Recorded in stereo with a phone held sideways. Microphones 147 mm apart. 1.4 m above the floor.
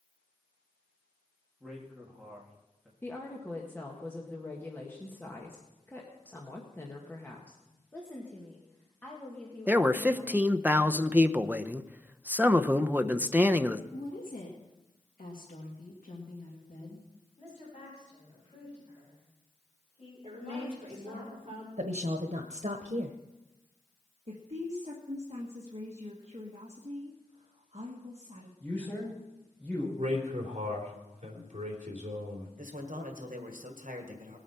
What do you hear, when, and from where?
1.6 s a man speaking: 5° right (ahead or behind), 2.5 m
3.0 s a woman speaking: 15° left (ahead or behind), 1.5 m
7.9 s a woman speaking: 10° left (ahead or behind), 2.0 m
9.7 s a man speaking: 15° right (ahead or behind), 0.7 m
13.9 s a woman speaking: 85° left, 2.5 m
17.4 s a woman speaking: 45° left (ahead or behind), 9 m
20.2 s a woman speaking: 45° right (ahead or behind), 5 m
21.8 s a woman speaking: 65° right (ahead or behind), 0.9 m
24.3 s a woman speaking: 50° right (ahead or behind), 1.7 m
28.6 s a man speaking: 10° left (ahead or behind), 6.5 m
30.0 s a man speaking: 55° right (ahead or behind), 3.5 m
32.6 s a man speaking: 75° right (ahead or behind), 1.6 m